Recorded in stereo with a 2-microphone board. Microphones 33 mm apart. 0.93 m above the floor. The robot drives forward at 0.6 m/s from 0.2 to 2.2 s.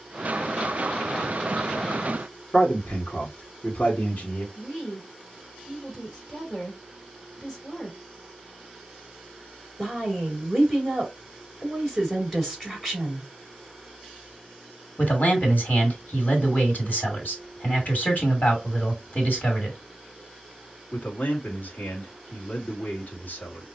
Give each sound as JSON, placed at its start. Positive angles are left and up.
{"t": 2.5, "sound": "a man speaking", "side_deg": 45, "distance_m": 1.2}
{"t": 4.5, "sound": "a woman speaking", "side_deg": 0, "distance_m": 3.5}
{"t": 9.8, "sound": "a woman speaking", "side_deg": 5, "distance_m": 2.0}
{"t": 15.0, "sound": "a man speaking", "side_deg": 65, "distance_m": 1.8}
{"t": 20.9, "sound": "a man speaking", "side_deg": 55, "distance_m": 1.3}